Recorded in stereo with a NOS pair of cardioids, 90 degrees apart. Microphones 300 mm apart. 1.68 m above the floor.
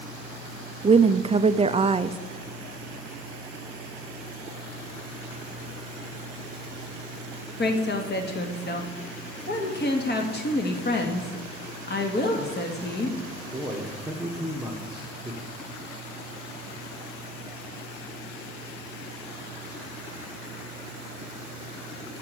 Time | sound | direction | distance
0.8 | a woman speaking | 20° right | 0.6 m
7.6 | a woman speaking | 40° left | 2 m
13.5 | a man speaking | 5° right | 1.3 m